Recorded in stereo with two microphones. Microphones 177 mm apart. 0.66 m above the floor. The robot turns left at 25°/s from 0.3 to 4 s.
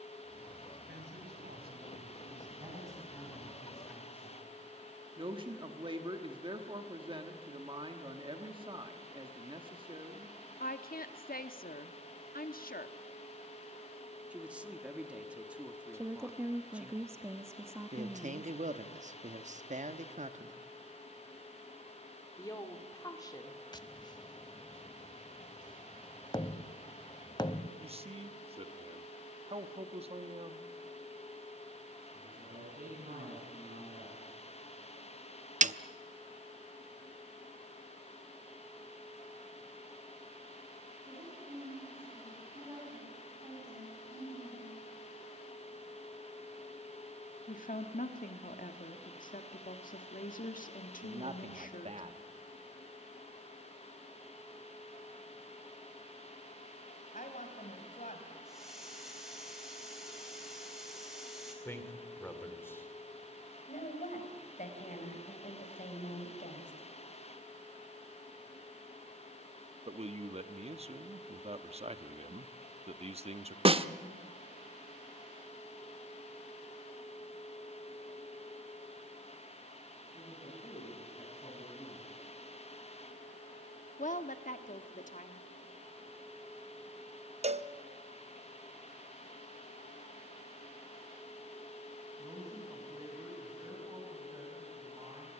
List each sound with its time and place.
0.9 s a man speaking: 95° right, 4.5 m; by 2.5 s 135° right, 4.5 m
2.6 s a man speaking: 155° right, 5 m; by 4.4 s 170° left, 5 m
5.2 s a man speaking: 30° right (ahead or behind), 1.4 m
10.6 s a woman speaking: 55° left (ahead or behind), 1.0 m
14.3 s a man speaking: 5° right (ahead or behind), 1.2 m
15.9 s a woman speaking: 15° right (ahead or behind), 0.8 m
17.9 s a man speaking: 45° right (ahead or behind), 1.0 m
22.4 s a woman speaking: 20° left (ahead or behind), 1.8 m
23.7 s tapping: 25° left (ahead or behind), 0.9 m
27.8 s a man speaking: 35° right (ahead or behind), 1.0 m
32.1 s a man speaking: 55° right (ahead or behind), 7 m
35.6 s a snare drum: 45° right (ahead or behind), 0.5 m
41.0 s a woman speaking: 15° right (ahead or behind), 6 m
47.5 s a woman speaking: 50° left (ahead or behind), 1.4 m
51.0 s a man speaking: 35° right (ahead or behind), 1.3 m
57.1 s a woman speaking: 45° left (ahead or behind), 3.5 m
58.5 s a hiss: centre (ahead or behind), 4 m
61.6 s a man speaking: 15° left (ahead or behind), 2.5 m
63.7 s a woman speaking: 45° left (ahead or behind), 3.5 m
69.9 s a man speaking: 35° right (ahead or behind), 0.7 m
73.7 s a snare drum: 35° right (ahead or behind), 0.6 m
80.1 s a man speaking: 25° left (ahead or behind), 4.5 m
84.0 s a woman speaking: 45° left (ahead or behind), 1.2 m
87.4 s a cowbell: 35° right (ahead or behind), 0.6 m
92.2 s a man speaking: 20° right (ahead or behind), 4 m